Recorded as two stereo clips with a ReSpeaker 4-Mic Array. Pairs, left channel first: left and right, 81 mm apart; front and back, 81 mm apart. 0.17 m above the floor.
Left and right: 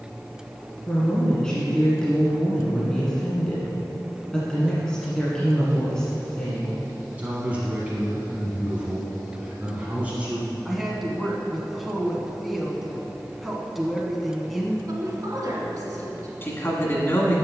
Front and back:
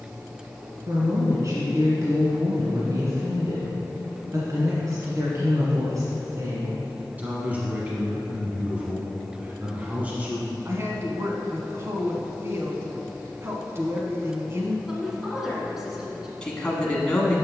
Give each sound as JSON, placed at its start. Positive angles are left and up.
{"t": 0.9, "sound": "a woman speaking", "azimuth_deg": 165, "distance_m": 1.6}
{"t": 7.2, "sound": "a man speaking", "azimuth_deg": -140, "distance_m": 1.1}
{"t": 10.7, "sound": "a woman speaking", "azimuth_deg": -175, "distance_m": 1.2}
{"t": 14.9, "sound": "a woman speaking", "azimuth_deg": -95, "distance_m": 2.0}
{"t": 16.4, "sound": "a man speaking", "azimuth_deg": 70, "distance_m": 1.6}